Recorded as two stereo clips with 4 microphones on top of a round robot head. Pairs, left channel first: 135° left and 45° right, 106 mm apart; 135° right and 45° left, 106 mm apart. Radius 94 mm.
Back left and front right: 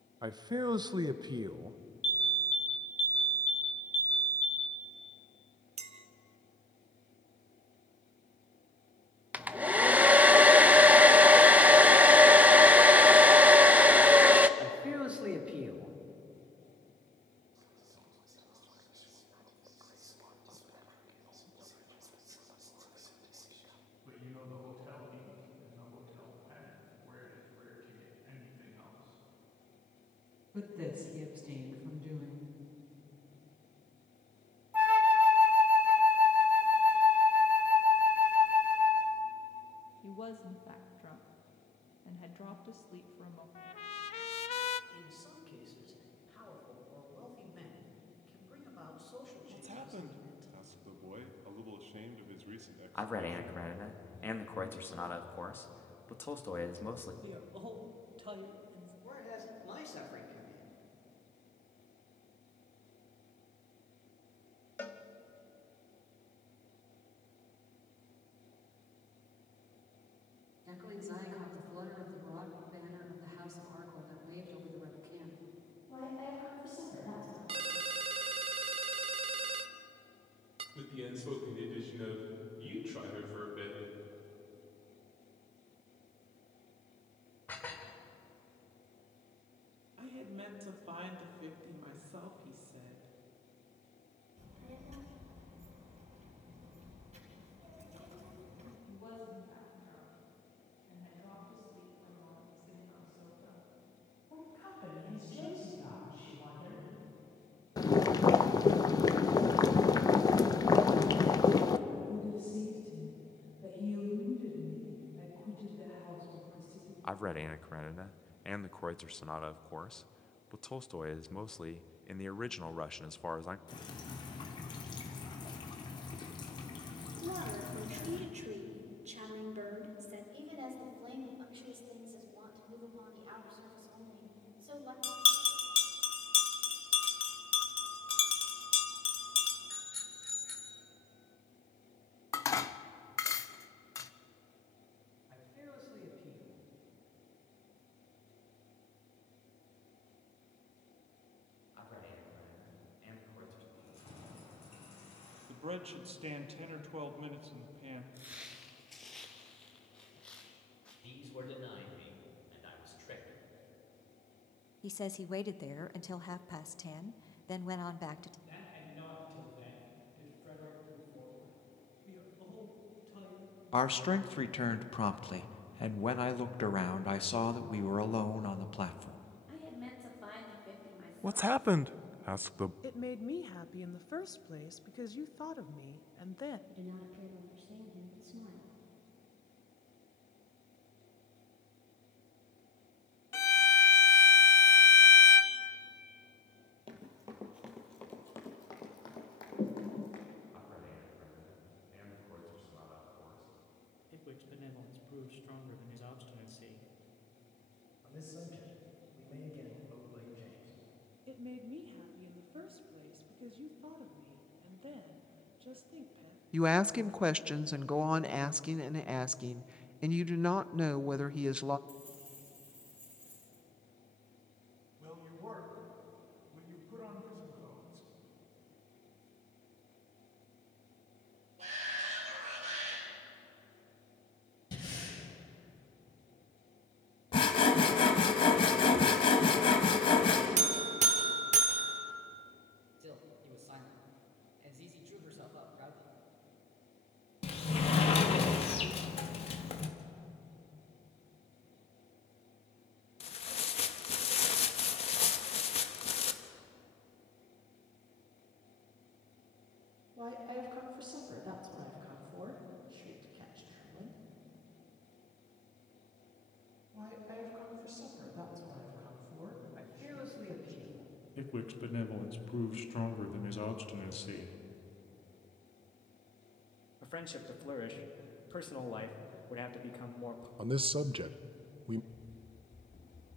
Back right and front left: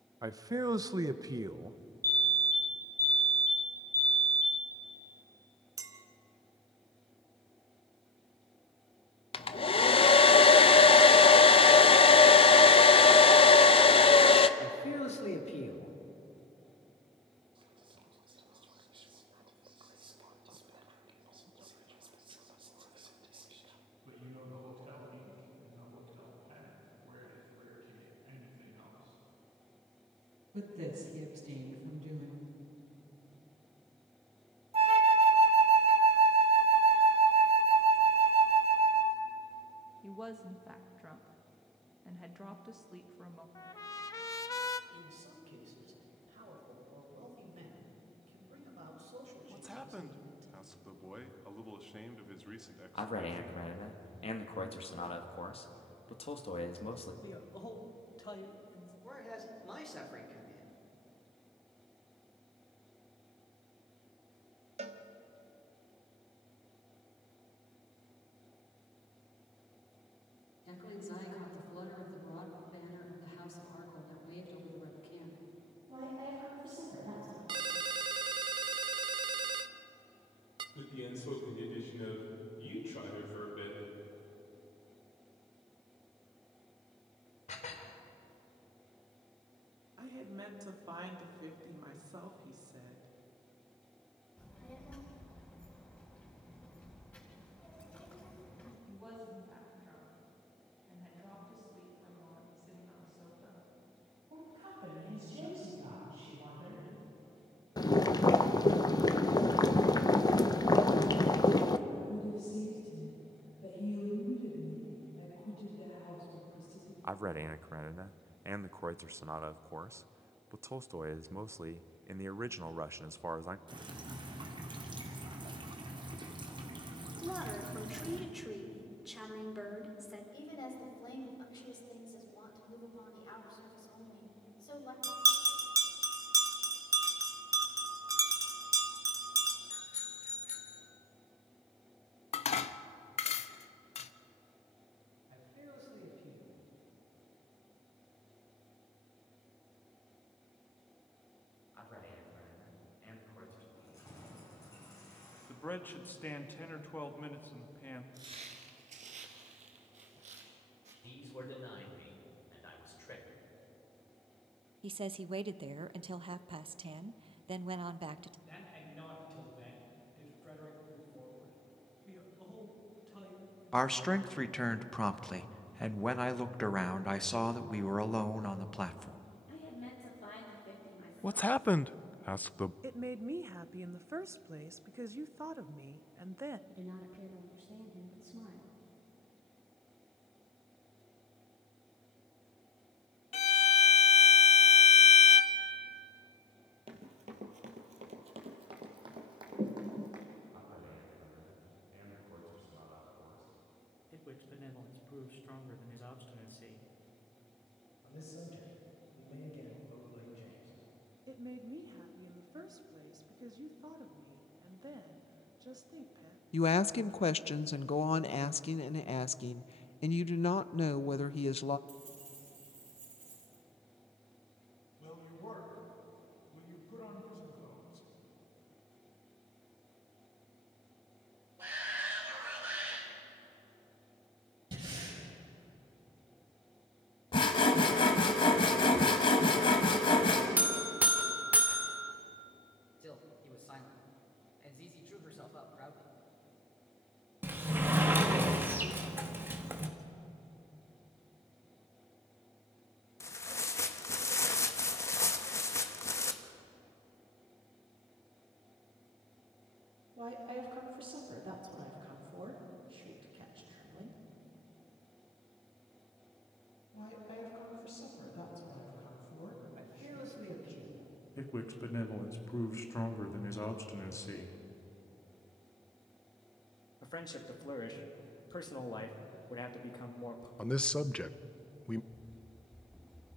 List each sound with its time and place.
0.2 s a man speaking: 5° right, 0.9 m
2.0 s a fire alarm: 100° left, 3 m
5.8 s a clink: 20° right, 0.9 m
9.3 s a hair dryer: 120° right, 0.9 m
14.6 s a man speaking: 120° right, 2.5 m
17.6 s whispering: 10° left, 0.8 m
24.1 s a man speaking: 35° left, 7.5 m
30.5 s a woman speaking: 35° left, 8 m
34.7 s a flute: 30° left, 1.6 m
40.0 s a woman speaking: 130° left, 1.5 m
43.5 s a trumpet: 165° left, 0.6 m
44.9 s a man speaking: 50° left, 5.5 m
49.5 s a man speaking: 45° right, 1.7 m
53.0 s a man speaking: 155° right, 2 m
57.2 s a man speaking: 80° right, 2.5 m
59.0 s a man speaking: 135° left, 4.5 m
64.8 s a cowbell: 60° left, 1.4 m
70.7 s a woman speaking: 105° right, 8 m
75.9 s a woman speaking: 85° left, 8 m
77.5 s a ringtone: 5° right, 0.6 m
80.8 s a man speaking: 125° right, 5 m
87.5 s dishes clattering: 150° right, 2 m
90.0 s a woman speaking: 10° right, 2 m
94.4 s a child speaking: 60° right, 4 m
98.8 s a woman speaking: 130° left, 8 m
104.3 s a woman speaking: 75° left, 6.5 m
107.8 s boiling: straight behind, 1.1 m
111.9 s a woman speaking: 155° right, 9 m
117.0 s a man speaking: 60° left, 0.7 m
123.7 s dripping: 85° left, 2.5 m
127.2 s a woman speaking: 45° right, 3 m
130.3 s a woman speaking: 85° right, 5.5 m
135.0 s a bell: 100° left, 1.7 m
139.7 s a bicycle bell: 135° right, 2.5 m
142.3 s dishes clattering: 160° right, 0.6 m
145.3 s a man speaking: 35° left, 9 m
151.7 s a man speaking: 150° left, 7 m
153.7 s keys jangling: 165° left, 8.5 m
155.5 s a man speaking: 65° right, 1.8 m
158.1 s footsteps: 10° left, 0.9 m; by 160.9 s 55° left, 3.5 m
161.0 s a man speaking: 160° left, 5.5 m
164.8 s a woman speaking: 80° left, 0.7 m
168.5 s a man speaking: 140° left, 6 m
172.1 s a man speaking: 130° left, 7.5 m
173.7 s a man speaking: 140° left, 1.2 m
179.5 s a woman speaking: 135° right, 3 m
181.2 s a man speaking: 85° right, 0.5 m
182.8 s a woman speaking: 100° left, 0.8 m
186.7 s a woman speaking: 25° right, 1.9 m
193.3 s a violin: 160° right, 0.8 m
196.9 s running footsteps: straight ahead, 1.7 m; by 200.2 s 95° left, 4 m
200.5 s a man speaking: 45° left, 6 m
204.1 s a man speaking: 150° left, 2.5 m
208.0 s a man speaking: 155° right, 5.5 m
211.3 s a woman speaking: 10° right, 1.9 m
216.5 s a woman speaking: 125° right, 0.6 m
221.9 s keys jangling: 30° left, 10 m
225.0 s a woman speaking: 110° right, 7 m
231.6 s a shout: 20° right, 3 m
234.7 s breathing: 85° left, 7 m
237.3 s sawing: straight behind, 1.9 m
240.6 s a buzzer: 35° right, 1.6 m
243.0 s a man speaking: 60° right, 3.5 m
247.4 s a sliding door: 115° left, 1.9 m
253.2 s tearing paper: 160° left, 1.3 m
260.2 s a woman speaking: 5° left, 3.5 m
266.9 s a woman speaking: 105° right, 6.5 m
269.8 s a man speaking: 35° left, 5.5 m
271.4 s a man speaking: 160° left, 2.0 m
277.0 s a man speaking: 175° left, 2.5 m
280.6 s a man speaking: 60° right, 0.7 m
282.1 s running footsteps: 125° left, 4 m; by 283.4 s 140° left, 5 m